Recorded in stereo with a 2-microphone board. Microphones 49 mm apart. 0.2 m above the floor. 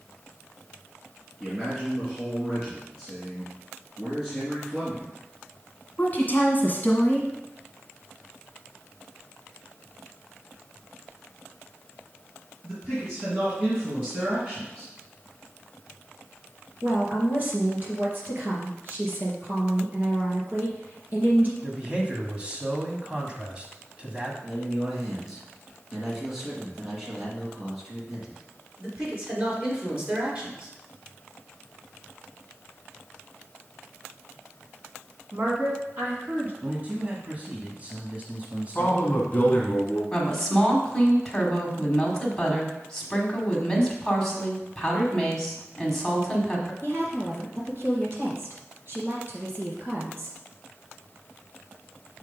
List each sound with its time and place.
1.4 s a man speaking: 20° right (ahead or behind), 2 m
6.0 s a woman speaking: 35° left (ahead or behind), 1.6 m
12.6 s a man speaking: 30° right (ahead or behind), 2.5 m
16.8 s a woman speaking: 40° right (ahead or behind), 2.5 m
21.6 s a man speaking: 20° right (ahead or behind), 1.1 m
24.4 s a man speaking: 15° right (ahead or behind), 2 m
28.8 s a man speaking: 30° right (ahead or behind), 3.5 m
35.3 s a woman speaking: 40° right (ahead or behind), 2 m
36.6 s a man speaking: 30° right (ahead or behind), 1.1 m
38.8 s a man speaking: 35° left (ahead or behind), 1.8 m
40.1 s a woman speaking: 10° left (ahead or behind), 1.5 m
46.8 s a woman speaking: 50° right (ahead or behind), 3.5 m